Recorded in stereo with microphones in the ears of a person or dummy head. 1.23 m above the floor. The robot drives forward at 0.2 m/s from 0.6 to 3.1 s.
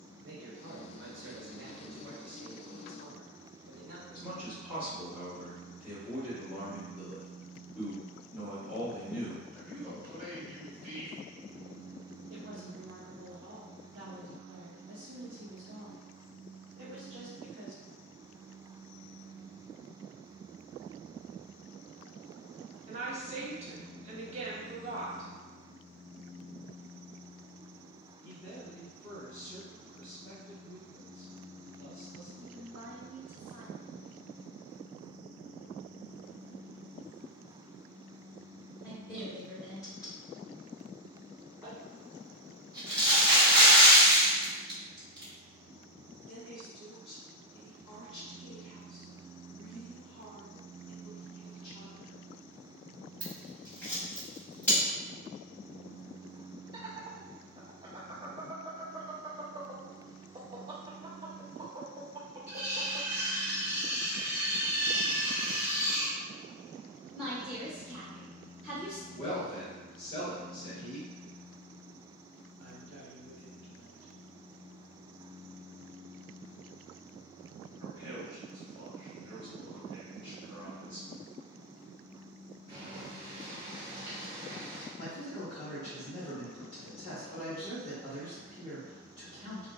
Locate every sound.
0.2 s a man speaking: 60° right (ahead or behind), 0.8 m; by 4.0 s 50° right (ahead or behind), 0.9 m
4.1 s a man speaking: 5° right (ahead or behind), 1.4 m
9.5 s a man speaking: 15° right (ahead or behind), 1.8 m
12.3 s a woman speaking: 60° right (ahead or behind), 0.7 m
22.9 s a woman speaking: 35° right (ahead or behind), 0.6 m
28.2 s a man speaking: 25° left (ahead or behind), 1.7 m
32.4 s a woman speaking: 20° right (ahead or behind), 1.1 m
38.8 s a woman speaking: 20° left (ahead or behind), 1.5 m
41.6 s crumpling: 15° right (ahead or behind), 2.0 m
46.3 s a woman speaking: 25° left (ahead or behind), 1.1 m
53.2 s scissors: 10° left (ahead or behind), 1.7 m
56.7 s laughter: 25° right (ahead or behind), 0.5 m
62.5 s cutlery clinking: 5° right (ahead or behind), 1.2 m
67.1 s a woman speaking: centre (ahead or behind), 1.3 m
69.1 s a man speaking: 30° left (ahead or behind), 1.0 m
72.6 s a man speaking: 60° right (ahead or behind), 1.1 m
77.8 s a man speaking: 15° right (ahead or behind), 1.9 m
82.7 s boiling: 20° right (ahead or behind), 1.9 m
85.0 s a man speaking: 25° left (ahead or behind), 1.0 m